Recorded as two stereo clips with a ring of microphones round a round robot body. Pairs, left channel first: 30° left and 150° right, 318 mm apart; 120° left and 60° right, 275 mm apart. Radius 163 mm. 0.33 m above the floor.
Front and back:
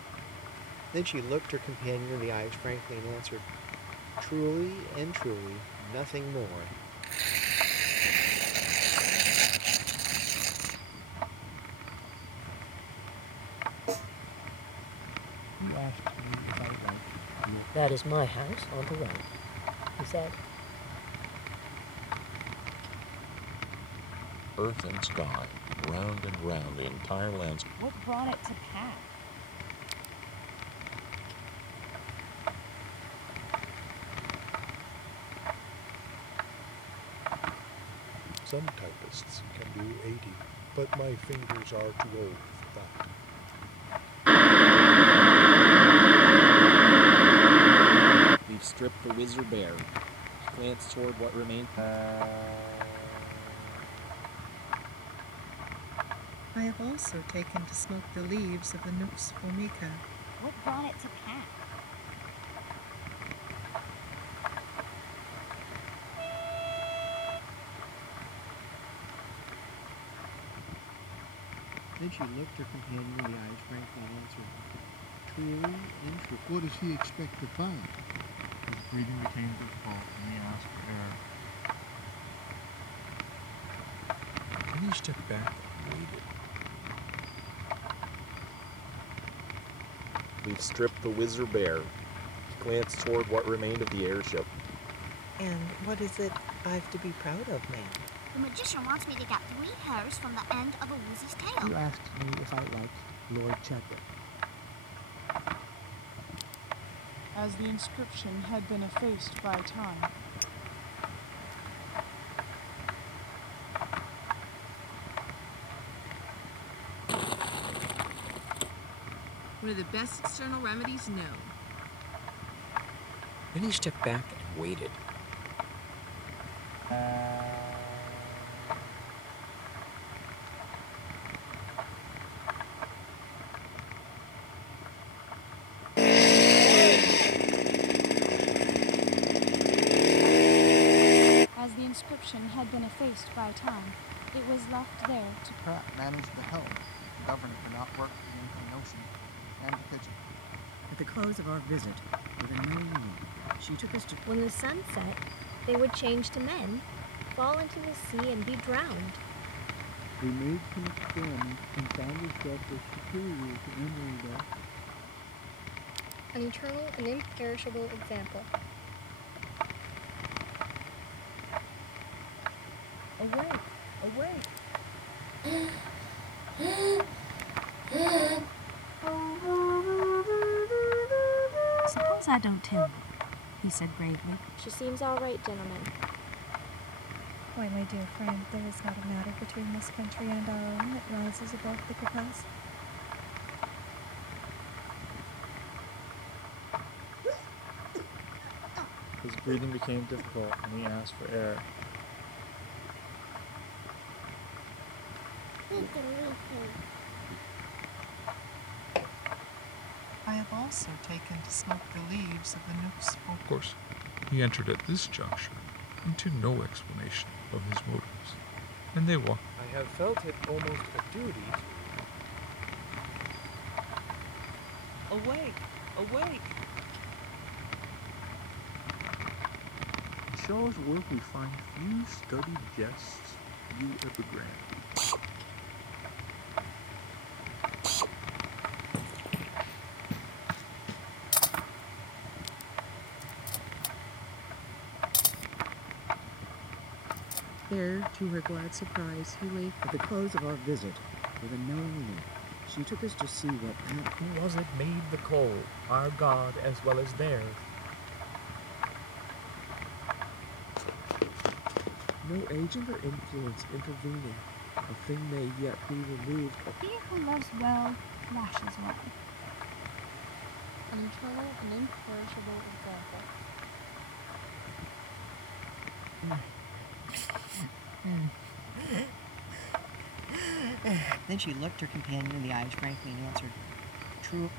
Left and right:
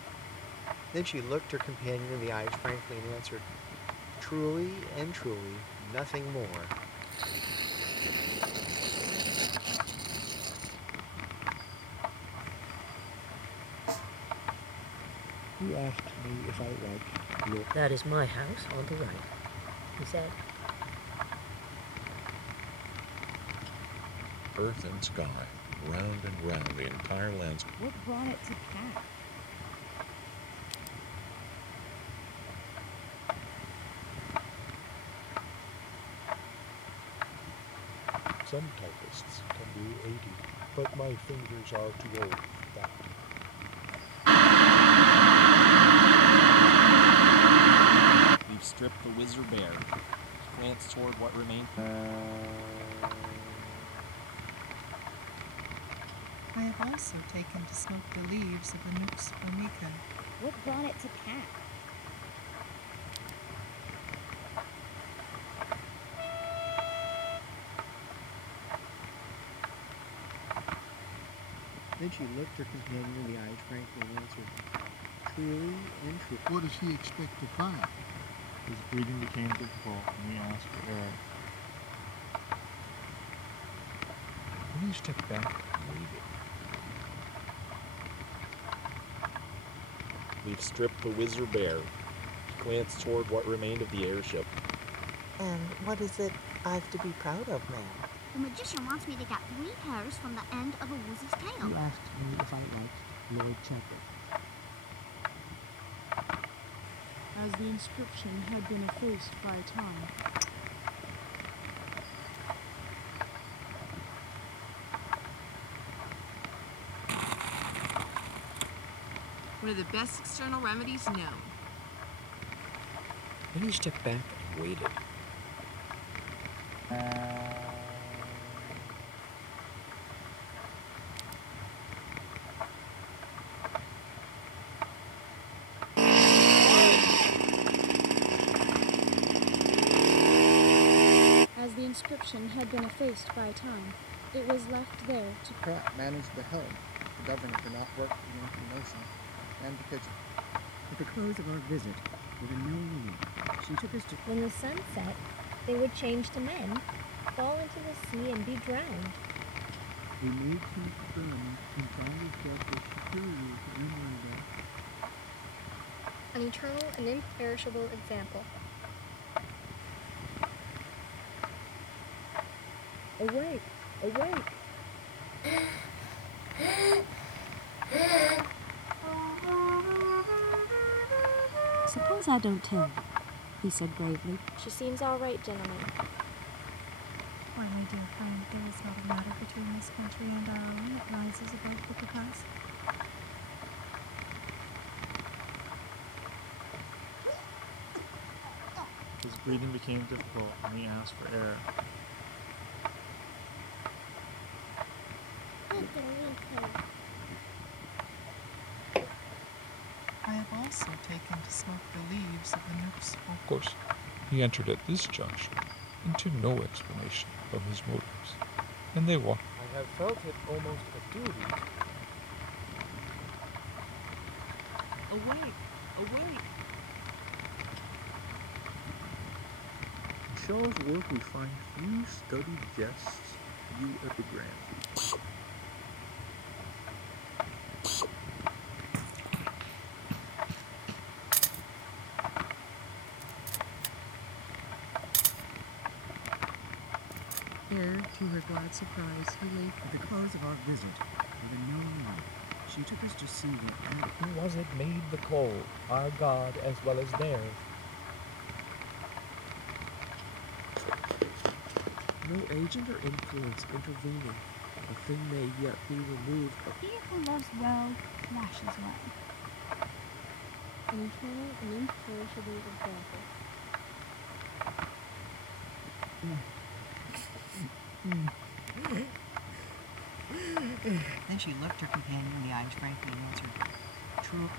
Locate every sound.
0.9 s a man speaking: 150° right
7.0 s tearing paper: 135° right
13.9 s a snare drum: 80° right
15.6 s a man speaking: 55° left
17.7 s a woman speaking: 35° right
24.6 s a man speaking: 35° right
27.8 s a woman speaking: straight behind
38.5 s a man speaking: 175° left
44.3 s boiling: 65° right
48.5 s a man speaking: 150° left
51.8 s a guitar: 150° right
56.5 s a woman speaking: 95° right
60.4 s a woman speaking: 65° left
66.2 s a trumpet: 140° left
72.0 s a man speaking: 75° left
76.5 s a man speaking: 95° left
78.7 s a man speaking: 55° left
84.7 s a man speaking: 155° right
90.4 s a man speaking: 90° right
95.4 s a woman speaking: 5° left
98.3 s a woman speaking: 150° right
101.6 s a man speaking: 105° right
107.3 s a woman speaking: 110° right
110.4 s a clink: 115° left
117.1 s crumpling: 45° right
119.6 s a woman speaking: 85° left
123.5 s a man speaking: 60° right
126.9 s a guitar: 140° right
136.0 s a drill: 30° right
141.6 s a woman speaking: 10° right
145.7 s a man speaking: straight ahead
150.9 s a woman speaking: 120° right
154.3 s a woman speaking: 120° right
160.2 s a man speaking: 35° right
166.3 s a woman speaking: 85° left
173.2 s a woman speaking: 60° left
175.4 s breathing: 135° left
179.0 s a flute: 50° right
181.9 s a woman speaking: 10° left
184.6 s a woman speaking: 80° left
187.6 s a woman speaking: 90° right
197.2 s a shout: 95° right
199.2 s a man speaking: 30° right
205.7 s a child speaking: 165° left
208.9 s hammering: 25° left
210.3 s a woman speaking: 170° left
213.5 s a man speaking: straight ahead
219.6 s a man speaking: 115° right
225.1 s a woman speaking: 110° right
230.3 s a man speaking: 20° right
235.0 s a drill: 175° left
238.9 s running footsteps: 45° right; by 241.0 s 25° right
241.3 s a camera shutter: 45° right
247.7 s a woman speaking: 120° left
249.8 s a woman speaking: 70° right
254.2 s a man speaking: straight behind
260.8 s running footsteps: 15° right; by 262.1 s 25° right
262.2 s a woman speaking: 90° left
266.8 s a woman speaking: 165° left
270.9 s a woman speaking: 170° right
276.2 s crying: 125° right
281.3 s a man speaking: 85° right